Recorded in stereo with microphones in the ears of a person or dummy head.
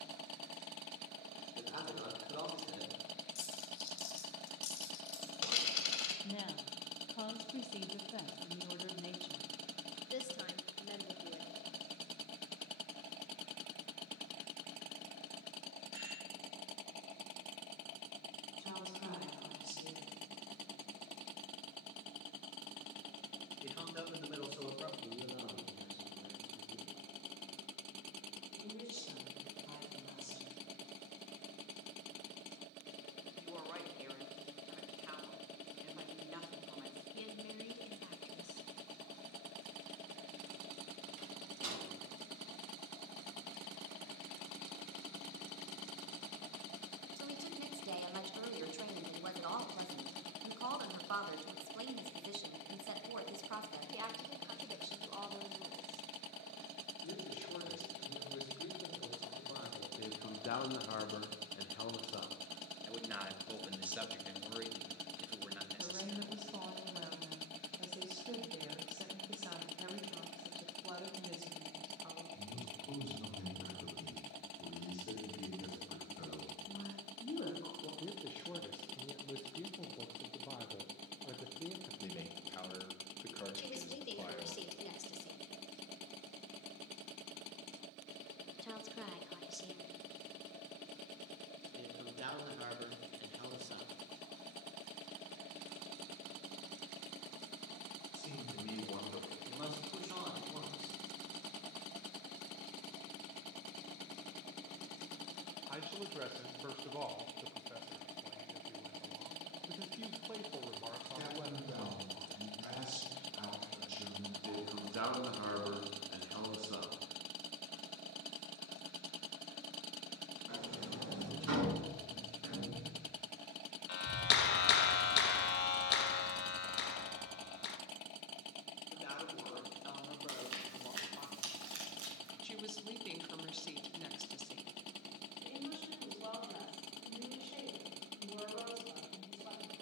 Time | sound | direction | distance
1.6 | a man speaking | 35° right (ahead or behind) | 1.9 m
3.4 | a dropped coin | 70° left (ahead or behind) | 1.8 m
6.2 | a woman speaking | 25° left (ahead or behind) | 0.5 m
10.1 | a woman speaking | 40° left (ahead or behind) | 0.7 m
15.9 | a rattle | 25° right (ahead or behind) | 5.5 m
18.6 | a woman speaking | 80° right | 3 m
23.6 | a man speaking | 10° right (ahead or behind) | 1.6 m
25.0 | a man speaking | 45° right (ahead or behind) | 1.0 m
28.6 | a woman speaking | 40° right (ahead or behind) | 2.5 m
33.4 | a woman speaking | 10° right (ahead or behind) | 1.3 m
37.1 | a woman speaking | 65° left (ahead or behind) | 0.9 m
41.2 | a microwave | 45° right (ahead or behind) | 5 m
47.2 | a woman speaking | 85° right | 1.0 m
53.9 | a woman speaking | 15° right (ahead or behind) | 0.6 m
57.0 | a man speaking | 70° left (ahead or behind) | 2 m
60.0 | a man speaking | 50° left (ahead or behind) | 0.7 m
62.9 | a man speaking | 5° right (ahead or behind) | 1.2 m
65.8 | a woman speaking | 15° right (ahead or behind) | 1.4 m
72.3 | a man speaking | 45° left (ahead or behind) | 3 m
76.7 | a woman speaking | 35° left (ahead or behind) | 1.6 m
78.0 | a man speaking | 10° left (ahead or behind) | 0.6 m
82.0 | a man speaking | 15° left (ahead or behind) | 1.0 m
83.5 | a woman speaking | 35° left (ahead or behind) | 1.6 m
88.6 | a woman speaking | centre (ahead or behind) | 1.0 m
91.8 | a man speaking | 35° right (ahead or behind) | 0.7 m
98.1 | a man speaking | 50° left (ahead or behind) | 1.8 m
99.5 | a man speaking | 10° right (ahead or behind) | 2 m
105.7 | a man speaking | 10° right (ahead or behind) | 0.5 m
111.2 | a man speaking | 65° right (ahead or behind) | 3.5 m
114.4 | a man speaking | 85° right | 1.1 m
120.5 | a sliding door | 85° right | 6 m
123.9 | a clap | 55° left (ahead or behind) | 1.1 m
128.9 | a woman speaking | 30° left (ahead or behind) | 3 m
130.3 | chewing | 65° right (ahead or behind) | 1.2 m
132.4 | a woman speaking | centre (ahead or behind) | 0.9 m
135.4 | a woman speaking | 50° right (ahead or behind) | 4.5 m